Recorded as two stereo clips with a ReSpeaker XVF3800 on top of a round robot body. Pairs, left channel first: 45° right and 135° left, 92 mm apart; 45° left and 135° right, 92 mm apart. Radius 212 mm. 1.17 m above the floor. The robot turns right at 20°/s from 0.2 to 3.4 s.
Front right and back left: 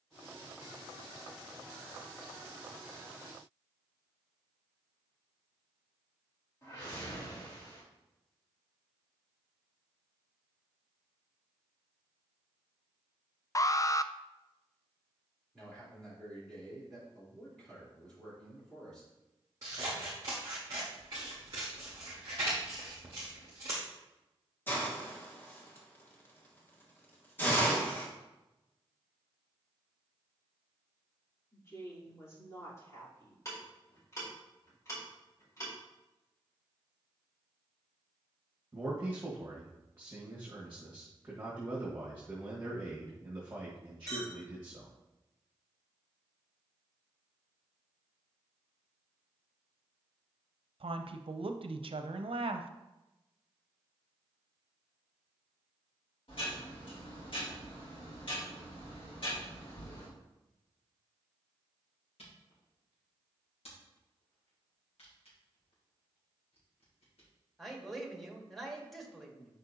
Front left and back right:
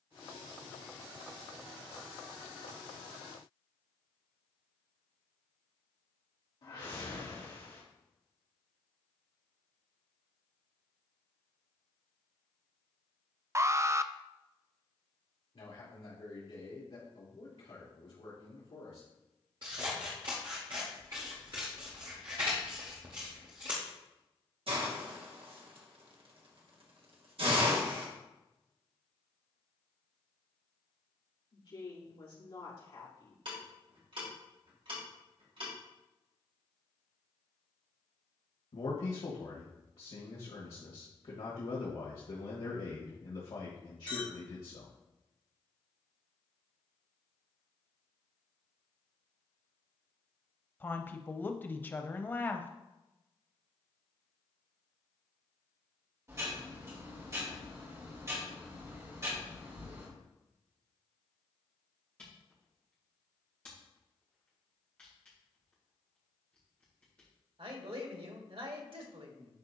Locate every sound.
6.6 s a whoosh: 10° left, 2.5 m
13.6 s an alarm: 85° right, 0.5 m
15.5 s a man speaking: 35° left, 3 m
19.6 s scissors: 170° right, 0.7 m
24.7 s a hiss: 115° right, 1.4 m
31.5 s a woman speaking: 15° left, 3.5 m
33.5 s ticking: 105° right, 2 m
38.7 s a man speaking: 65° left, 1.6 m
44.1 s a clink: 15° left, 1.3 m
50.8 s a woman speaking: 115° left, 0.7 m
56.3 s ticking: 75° right, 3 m
62.2 s a camera shutter: 35° right, 2 m
67.6 s a man speaking: 135° right, 1.7 m